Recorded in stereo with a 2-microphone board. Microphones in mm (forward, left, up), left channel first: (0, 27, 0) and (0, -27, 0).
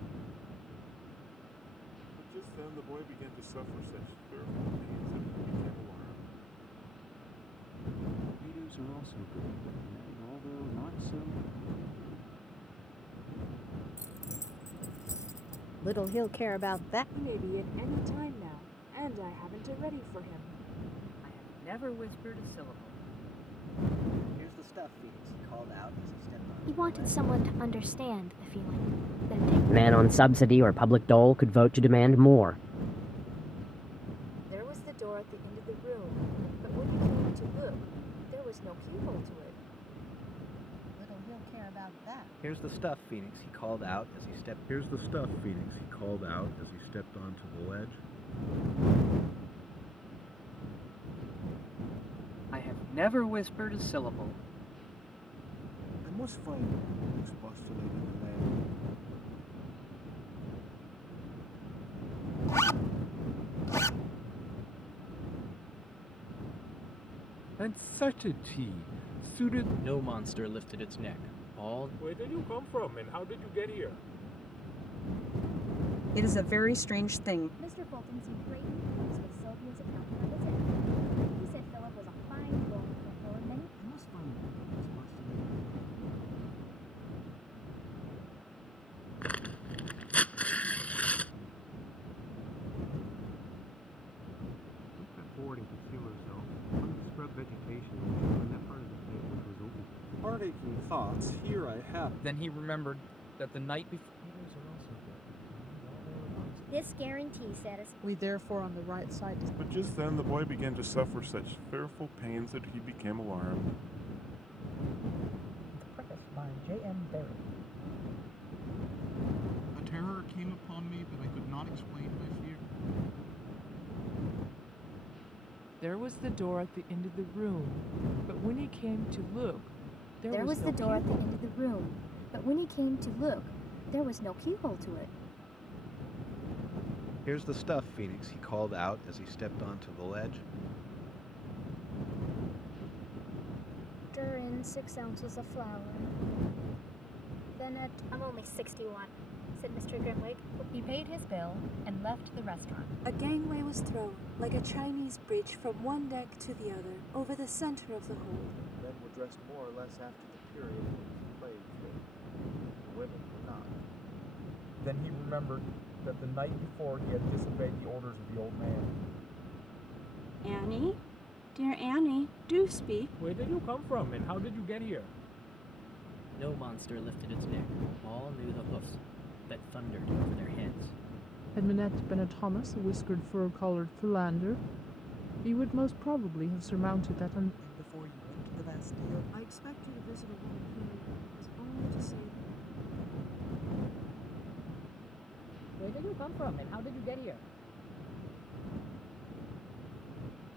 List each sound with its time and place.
2.2 s a man speaking: 55° right (ahead or behind)
8.4 s a man speaking: 30° left (ahead or behind)
14.0 s keys jangling: 65° left (ahead or behind)
15.8 s a woman speaking: 45° left (ahead or behind)
17.1 s a woman speaking: 80° right
21.2 s a man speaking: 35° left (ahead or behind)
24.4 s a man speaking: 80° right
26.7 s a woman speaking: 25° right (ahead or behind)
29.7 s a man speaking: 25° left (ahead or behind)
34.5 s a woman speaking: 75° right (ahead or behind)
40.9 s a woman speaking: 75° right (ahead or behind)
42.4 s a man speaking: 30° left (ahead or behind)
44.7 s a man speaking: 35° left (ahead or behind)
52.5 s a man speaking: 25° left (ahead or behind)
56.0 s a man speaking: 55° right (ahead or behind)
62.5 s a zipper: 70° left (ahead or behind)
67.6 s a man speaking: 30° left (ahead or behind)
69.8 s a man speaking: 20° left (ahead or behind)
72.0 s a man speaking: 30° left (ahead or behind)
76.2 s a woman speaking: 70° left (ahead or behind)
77.6 s a woman speaking: 65° right (ahead or behind)
83.8 s a man speaking: 75° left (ahead or behind)
89.2 s tearing paper: 25° left (ahead or behind)
95.0 s a man speaking: 35° left (ahead or behind)
100.2 s a man speaking: 45° right (ahead or behind)
102.2 s a man speaking: 25° left (ahead or behind)
104.2 s a man speaking: 25° right (ahead or behind)
106.7 s a woman speaking: 35° right (ahead or behind)
108.0 s a woman speaking: 70° right (ahead or behind)
109.6 s a man speaking: 45° right (ahead or behind)
115.7 s a man speaking: 40° right (ahead or behind)
119.8 s a man speaking: 15° left (ahead or behind)
125.8 s a woman speaking: 20° right (ahead or behind)
130.3 s a woman speaking: 80° left
137.3 s a man speaking: 15° left (ahead or behind)
144.1 s a woman speaking: 85° left
148.1 s a woman speaking: 45° right (ahead or behind)
150.7 s a woman speaking: 30° right (ahead or behind)
153.1 s a woman speaking: 60° right (ahead or behind)
158.8 s a man speaking: 85° right
164.8 s a man speaking: 55° right (ahead or behind)
170.4 s a woman speaking: 10° right (ahead or behind)
173.2 s a man speaking: 25° left (ahead or behind)
176.4 s a man speaking: 30° left (ahead or behind)
181.6 s a woman speaking: 5° left (ahead or behind)
187.6 s a woman speaking: 55° left (ahead or behind)
189.3 s a woman speaking: 70° left (ahead or behind)
195.8 s a man speaking: 80° left